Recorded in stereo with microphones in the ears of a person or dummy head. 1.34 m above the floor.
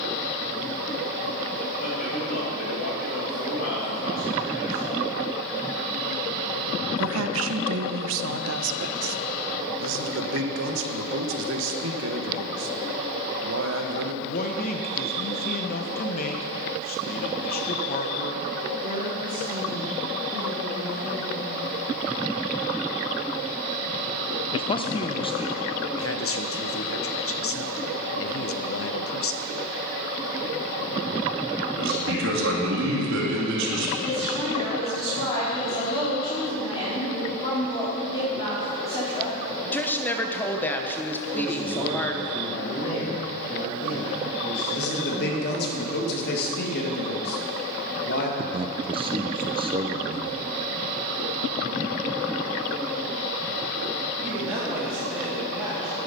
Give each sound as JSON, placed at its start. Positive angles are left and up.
{"t": 1.8, "sound": "a man speaking", "side_deg": 50, "distance_m": 5.0}
{"t": 7.0, "sound": "a woman speaking", "side_deg": -80, "distance_m": 1.0}
{"t": 9.8, "sound": "a man speaking", "side_deg": -70, "distance_m": 1.2}
{"t": 14.2, "sound": "a man speaking", "side_deg": 45, "distance_m": 1.0}
{"t": 18.8, "sound": "a woman speaking", "side_deg": -25, "distance_m": 4.0}
{"t": 24.5, "sound": "a man speaking", "side_deg": 25, "distance_m": 0.6}
{"t": 25.9, "sound": "a man speaking", "side_deg": 65, "distance_m": 0.9}
{"t": 31.8, "sound": "a man speaking", "side_deg": -70, "distance_m": 2.5}
{"t": 34.0, "sound": "a woman speaking", "side_deg": 30, "distance_m": 4.0}
{"t": 39.6, "sound": "a woman speaking", "side_deg": 10, "distance_m": 1.1}
{"t": 41.3, "sound": "a man speaking", "side_deg": 70, "distance_m": 3.5}
{"t": 44.7, "sound": "a man speaking", "side_deg": 60, "distance_m": 2.0}
{"t": 48.4, "sound": "a man speaking", "side_deg": -25, "distance_m": 0.7}
{"t": 54.2, "sound": "a man speaking", "side_deg": -5, "distance_m": 2.0}